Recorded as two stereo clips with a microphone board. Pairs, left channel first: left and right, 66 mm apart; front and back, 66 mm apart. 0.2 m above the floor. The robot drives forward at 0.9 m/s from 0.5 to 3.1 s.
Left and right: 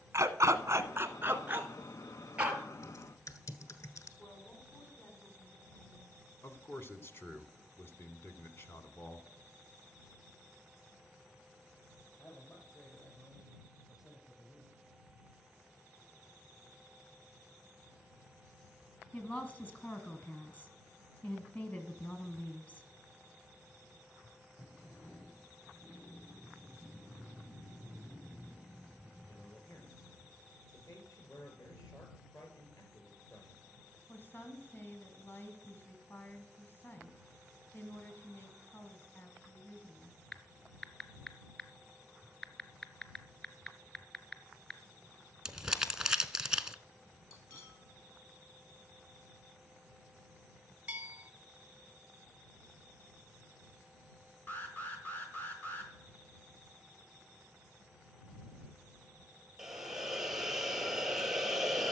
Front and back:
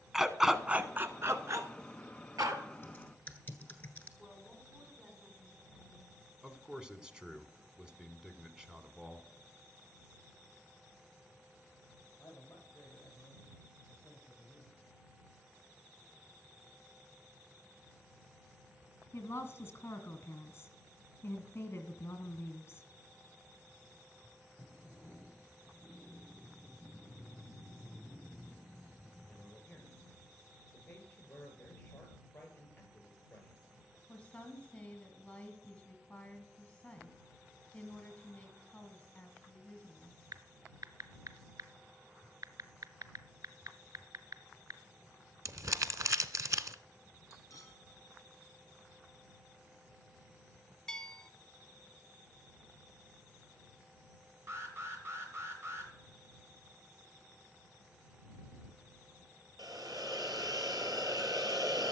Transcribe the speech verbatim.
Of course it's true, was the indignant shout of all. He had lost his clerical appearance. It had faded with the autumn leaves. For some say that light is required for sight in order to make colors actually visible.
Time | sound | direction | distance
0.1 | a dog barking | 100° right | 0.8 m
2.8 | typing on a keyboard | 55° left | 1.4 m
4.2 | a woman speaking | 120° left | 1.9 m
6.4 | a man speaking | 110° left | 1.3 m
12.2 | a man speaking | 60° left | 8 m
19.1 | a woman speaking | 35° left | 1.6 m
24.6 | a sliding door | 60° left | 9.5 m
29.3 | a man speaking | 70° left | 4 m
34.1 | a woman speaking | 60° left | 1.7 m
40.3 | typing on a keyboard | 170° left | 0.8 m
45.5 | crumpling | 170° right | 0.7 m
47.3 | cutlery clinking | 40° left | 3 m
50.9 | a bell | 70° right | 0.8 m
54.5 | an alarm | 145° left | 4 m
59.6 | a hiss | 175° right | 1.2 m